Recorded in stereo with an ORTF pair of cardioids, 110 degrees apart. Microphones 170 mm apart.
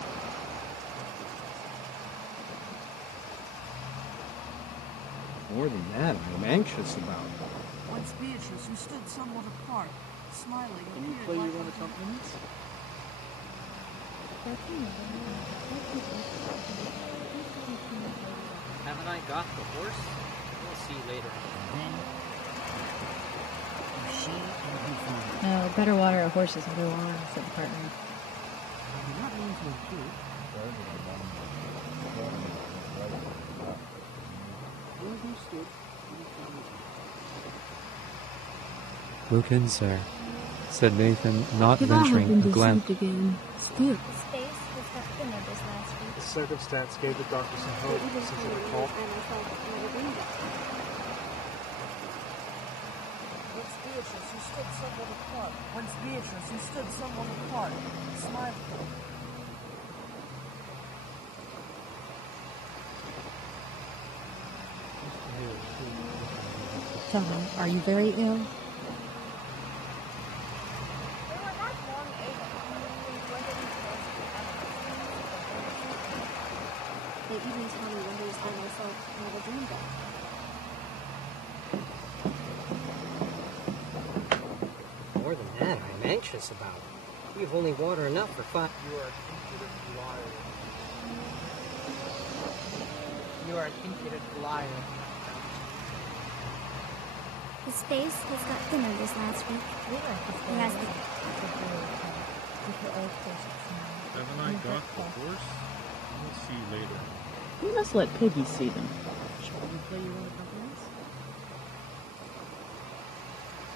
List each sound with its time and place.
5.5 s a man speaking: 60° left
7.9 s a woman speaking: 70° right
10.9 s a man speaking: 35° right
14.4 s a woman speaking: 65° left
18.9 s a man speaking: straight ahead
21.5 s a man speaking: 55° right
25.4 s a woman speaking: 45° left
28.9 s a man speaking: 55° right
30.4 s a man speaking: 40° right
35.0 s a man speaking: 45° right
39.3 s a man speaking: 50° right
41.8 s a woman speaking: 10° right
44.1 s a woman speaking: 5° left
46.2 s a man speaking: 25° left
47.9 s a woman speaking: 50° right
53.5 s a woman speaking: 35° right
55.7 s a woman speaking: 10° right
65.0 s a man speaking: 50° right
67.1 s a woman speaking: 25° right
71.3 s a woman speaking: 10° left
77.3 s a woman speaking: 35° right
81.7 s running footsteps: 55° right
85.2 s a man speaking: 60° right
88.8 s a man speaking: 10° right
93.4 s a man speaking: 5° left
97.7 s a woman speaking: 65° right
99.9 s a woman speaking: 65° right
104.1 s a man speaking: 65° right
107.6 s a woman speaking: 10° left
109.6 s a man speaking: 45° right